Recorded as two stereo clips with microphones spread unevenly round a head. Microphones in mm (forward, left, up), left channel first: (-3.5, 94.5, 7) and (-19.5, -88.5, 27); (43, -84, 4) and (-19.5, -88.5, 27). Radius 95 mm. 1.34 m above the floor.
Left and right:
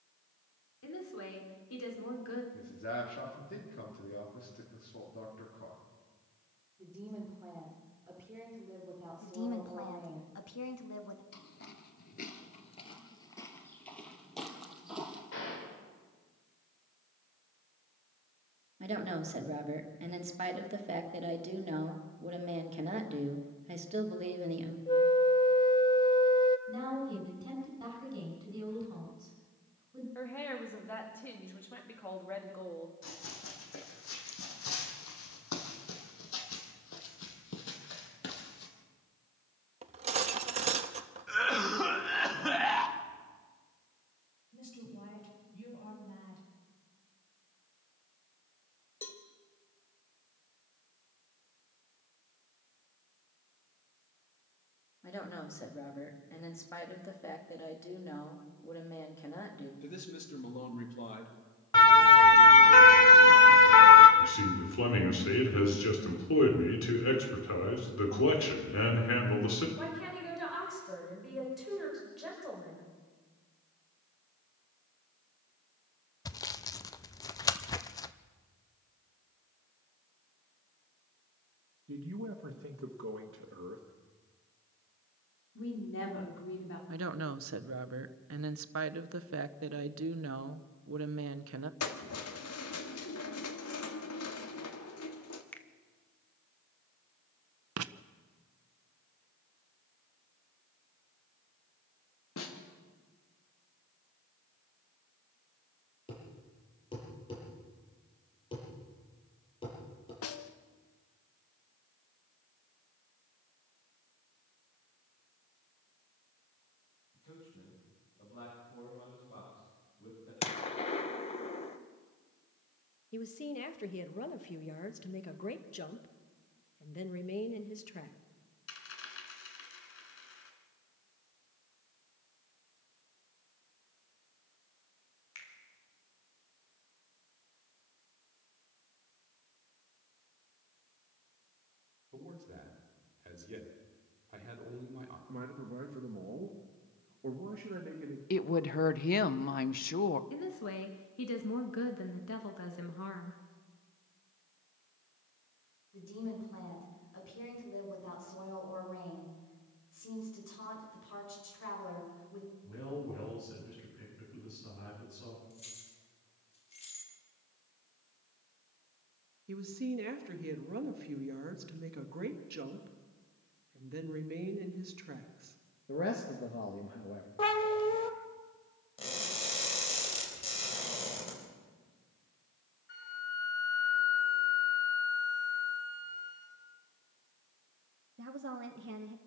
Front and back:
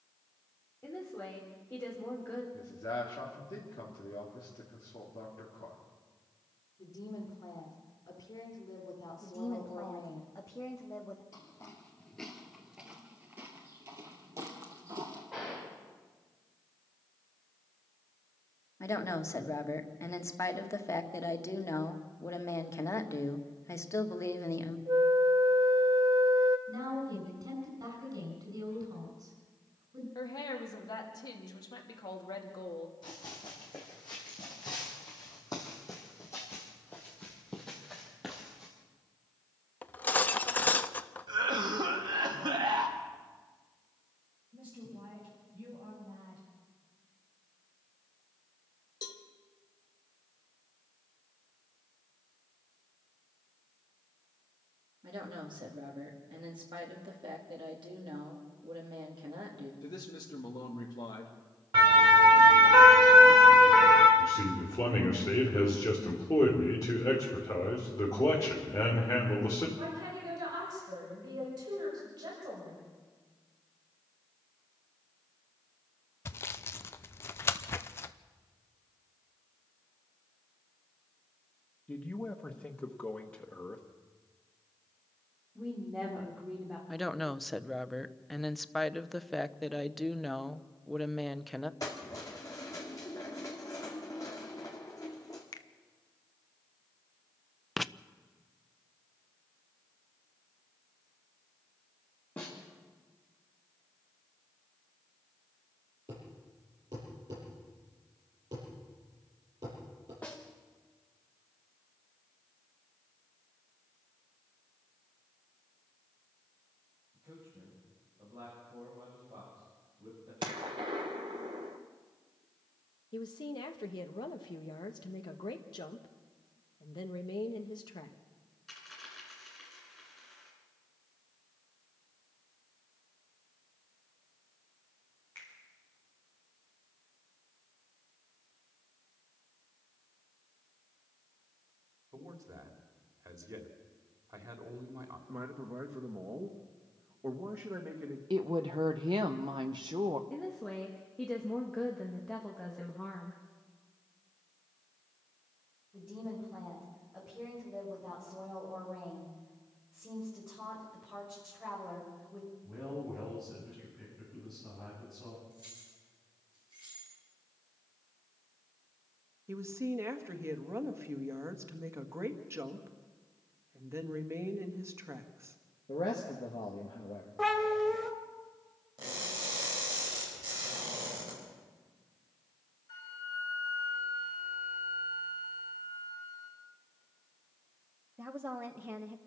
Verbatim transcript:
In this way, he does more good. Missus Ashe often did come to the office to consult Doctor Carr. The demon plant, appearing to live without the soil demon plant, or rain. appearing to live with... I don't know, said Robert, and in spite of the fact that I do know what a man cannot do, I still believe in the... Um- now they have been tempted back again to the old haunt. With her hair was of that tinge which might be called red gold. Mister Wyatt, you are mad. I don't know, said Robert, and in spite of the fact that I do know what a man cannot do. To this Mister Malone replied, You see, the Fleming estate has just employed me to expertise the collection and handle the... Si- Why can't he go to Oxford and be a tutored gentleman? Did you ever think of going to Earth? We never agreed about... I don't know, said Robert, and in spite of the fact that I do know what a man cannot... Coachman, a black four-mounted fox, whipped at... He was seen after he had run a few yards to make a great jump and then remain in his track. Towards that, as yet, I had only my eye. Am I to provide for them all? Or why should I make it... It would hurt him, I'm sure. In this way, he does more good than the devil does him harm. The demon plant, appearing to live without soil or rain, seems to taunt the parched traveler with... Well, well, said Mister Pickwick with a sigh, but soft... He was seen after he had run a few yards to make a great jump and then remain in his tracks. The rest of the volume, however... That was all Aunt Hannah had...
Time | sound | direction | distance
0.8 | a woman speaking | 80° left | 4.5 m
2.5 | a man speaking | 40° left | 3.5 m
6.8 | a woman speaking | 25° right | 3.5 m
9.2 | a woman speaking | 80° left | 1.8 m
11.3 | footsteps | 70° left | 1.8 m
15.3 | a gunshot | 100° left | 6 m
18.8 | a woman speaking | 35° right | 1.9 m
24.9 | a flute | 155° left | 0.8 m
26.7 | a woman speaking | 165° right | 7 m
30.1 | a woman speaking | 5° left | 2.5 m
33.0 | running footsteps | 60° left | 4 m
39.8 | cutlery clinking | 75° right | 0.8 m
41.3 | a cough | 175° left | 2.0 m
44.5 | a woman speaking | 130° left | 8 m
49.0 | a cowbell | 5° left | 1.4 m
55.0 | a woman speaking | 160° left | 3 m
59.8 | a man speaking | 35° left | 2.5 m
61.7 | a siren | 155° left | 3.5 m
64.2 | a man speaking | 65° left | 4.5 m
69.8 | a woman speaking | 175° left | 6 m
76.2 | sawing | 20° left | 0.6 m
81.9 | a man speaking | 65° right | 1.3 m
85.5 | a woman speaking | 100° left | 3.5 m
86.9 | a woman speaking | 80° right | 0.9 m
91.8 | keys jangling | 80° left | 1.6 m
95.5 | a finger snap | 5° left | 0.8 m
97.8 | writing | 90° right | 0.6 m
102.4 | a snare drum | 80° left | 2.5 m
106.1 | a thud | 150° left | 7 m
110.2 | a snare drum | 85° left | 1.1 m
117.1 | a man speaking | 130° left | 9.5 m
120.4 | a gunshot | 140° left | 1.2 m
123.1 | a woman speaking | 30° left | 1.2 m
128.7 | a dropped coin | 105° left | 3 m
135.3 | a finger snap | 85° left | 5 m
142.1 | a man speaking | 150° right | 3 m
145.3 | a man speaking | 140° right | 1.5 m
148.3 | a woman speaking | 125° left | 0.8 m
150.3 | a woman speaking | 95° left | 1.3 m
155.9 | a woman speaking | 100° left | 6.5 m
162.6 | a man speaking | 90° left | 9 m
165.5 | keys jangling | 140° left | 3 m
169.5 | a woman speaking | 135° right | 1.5 m
175.9 | a man speaking | 40° left | 1.4 m
177.4 | a cat meowing | 130° left | 1.2 m
179.0 | crushing | 145° left | 5 m
182.9 | a flute | 50° left | 5.5 m
188.2 | a woman speaking | 125° right | 0.9 m